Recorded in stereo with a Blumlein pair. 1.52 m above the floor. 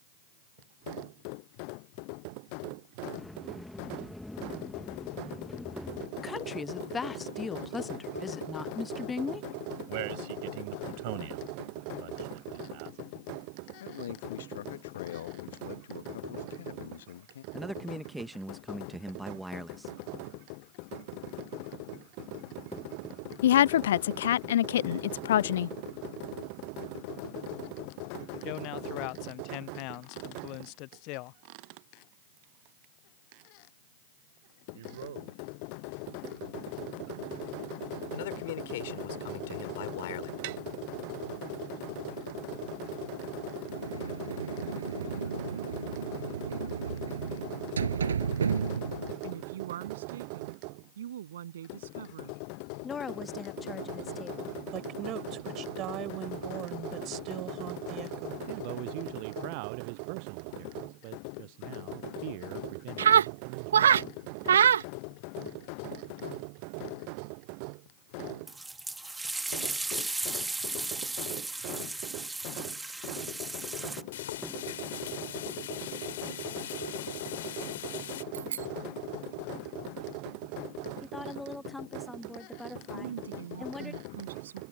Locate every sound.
3.2 s a sliding door: 5° left
6.2 s a woman speaking: 15° left
9.9 s a man speaking: 50° right
13.8 s a man speaking: 60° left
17.5 s a man speaking: 5° right
23.4 s a woman speaking: 60° left
28.4 s a man speaking: 40° left
34.7 s a man speaking: 60° right
38.1 s a man speaking: 55° left
40.4 s tapping: 50° right
43.7 s a sliding door: 70° right
49.2 s a woman speaking: 60° right
52.8 s a woman speaking: 20° left
54.7 s a woman speaking: 35° right
58.5 s a man speaking: 45° right
63.0 s a scream: 65° right
68.5 s a running tap: 5° right
74.1 s frying: 60° left
78.3 s a bicycle bell: 65° right
81.0 s a woman speaking: 5° left
82.9 s a woman speaking: 65° right